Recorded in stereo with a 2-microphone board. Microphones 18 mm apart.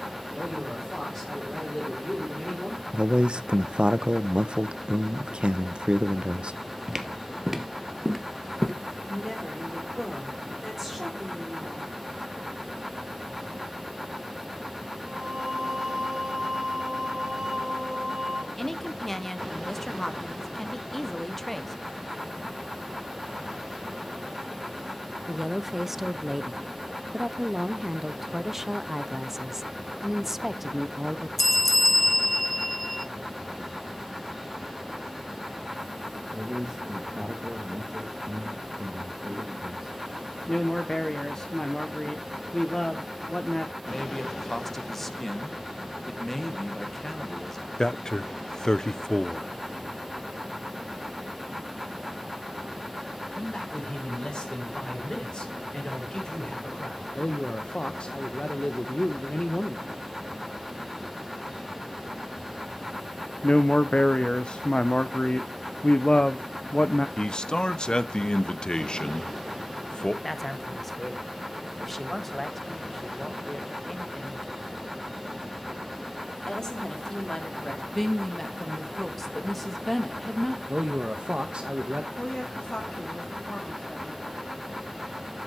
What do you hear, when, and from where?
0.3 s a man speaking: 20° left (ahead or behind), 5.5 m
2.9 s a man speaking: 70° right (ahead or behind), 0.7 m
6.9 s footsteps: 30° right (ahead or behind), 1.4 m; by 8.8 s 15° left (ahead or behind), 1.3 m
9.1 s a woman speaking: 5° right (ahead or behind), 4 m
15.0 s singing: 30° right (ahead or behind), 5 m
18.6 s a woman speaking: 15° left (ahead or behind), 0.9 m
25.3 s a woman speaking: 15° right (ahead or behind), 0.6 m
31.4 s a bell: 5° left (ahead or behind), 0.5 m
36.3 s a man speaking: 35° right (ahead or behind), 1.9 m
40.5 s a man speaking: 30° left (ahead or behind), 1.0 m
43.8 s a man speaking: 15° left (ahead or behind), 1.4 m
47.8 s a man speaking: 40° left (ahead or behind), 0.5 m
53.3 s a man speaking: 50° left (ahead or behind), 4.5 m
57.1 s a man speaking: 75° left (ahead or behind), 0.8 m
63.4 s a man speaking: 70° left (ahead or behind), 0.6 m
67.2 s a man speaking: 55° left (ahead or behind), 0.9 m
70.2 s a man speaking: 5° left (ahead or behind), 1.1 m
76.5 s a woman speaking: 35° left (ahead or behind), 3 m
77.9 s a woman speaking: 10° left (ahead or behind), 2 m
80.7 s a man speaking: 70° right (ahead or behind), 1.0 m
82.1 s a woman speaking: 65° left (ahead or behind), 2 m